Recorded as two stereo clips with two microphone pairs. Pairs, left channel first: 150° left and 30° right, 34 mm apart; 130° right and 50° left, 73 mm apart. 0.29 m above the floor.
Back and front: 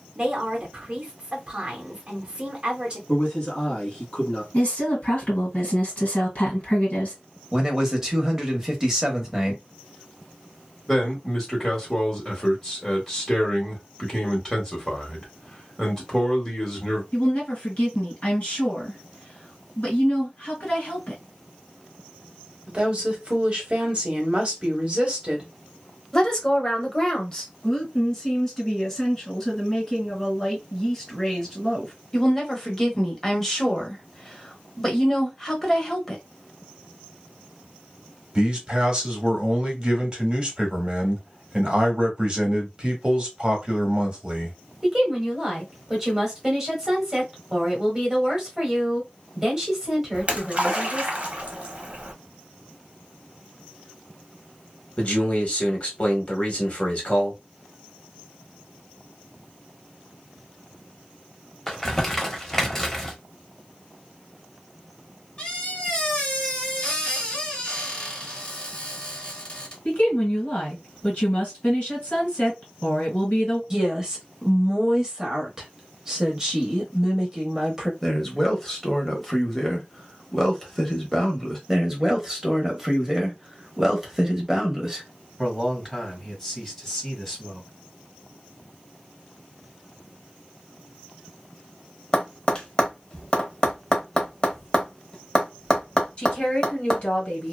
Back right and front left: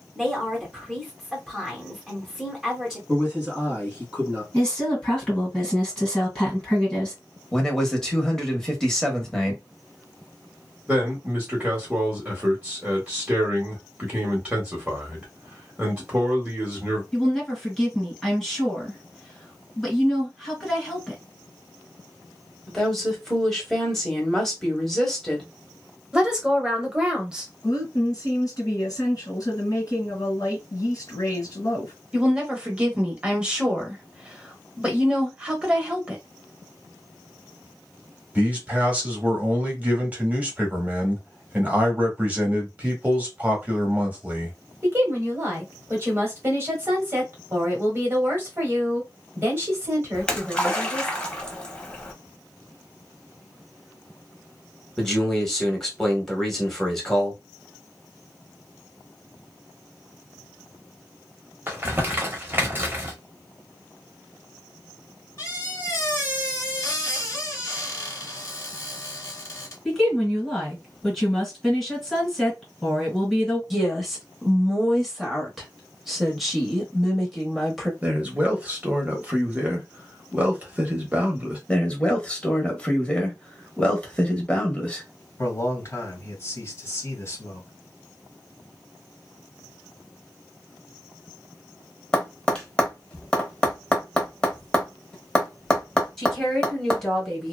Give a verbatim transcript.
They are the priests of pines, and seem ever to... But with his eye, he could not... It is still a profitable business to sell patent purgatives. When it was the two hundred fifty-seventh night... Then Mister Caswell's efforts at staring became intensified, and poor Leah's nerve... You will never forgive me, I'm sure. But you know, how could I help it? That was a foolish fancy and must be resisted. Let us go around the grounds. Gluten seems to be essential to the making of a light yeast-raised loaf. You will never forgive me, I'm sure. But you know, how could I help it? These passes were only given to newspapermen, and I represented People's Popular Monthly. Begin when you like, but you must finish at sunset, or it will be the worse for you. Then she sent her to her mother's... But Julius soon explained the reason for his call. Begin when you like, but you must finish at sunset, or it will be the... Yes, moisart, said she, mimicking my... Pr there is wealth stored up for you there, wealth that is boundless. There is wealth stored up for you there, wealth that is boundless. For a long time he had ceased to see the smoke. She carried her new doll baby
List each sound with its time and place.
0.1 s a woman speaking: 35° right, 1.3 m
3.1 s a man speaking: 115° left, 1.6 m
4.5 s a woman speaking: 160° left, 1.8 m
7.5 s a man speaking: 65° right, 0.9 m
10.9 s a man speaking: 80° left, 1.1 m
17.1 s a woman speaking: 155° left, 2.0 m
22.7 s a woman speaking: 45° right, 1.2 m
26.1 s a woman speaking: 115° left, 0.9 m
27.6 s a woman speaking: 135° right, 1.9 m
32.1 s a woman speaking: 100° left, 0.9 m
38.4 s a man speaking: straight ahead, 1.0 m
44.8 s a woman speaking: 30° left, 1.4 m
50.1 s a splash: 55° right, 0.8 m
55.0 s a man speaking: 155° left, 1.1 m
61.7 s crumpling: 80° left, 0.8 m
65.4 s a squeak: 165° right, 1.3 m
69.8 s a woman speaking: 155° left, 1.8 m
73.7 s a woman speaking: 35° right, 0.9 m
78.0 s a man speaking: 80° left, 0.9 m
81.7 s a man speaking: 85° right, 0.9 m
85.4 s a man speaking: 140° right, 1.9 m
92.1 s tapping: 170° left, 0.9 m
96.2 s a woman speaking: 155° left, 1.6 m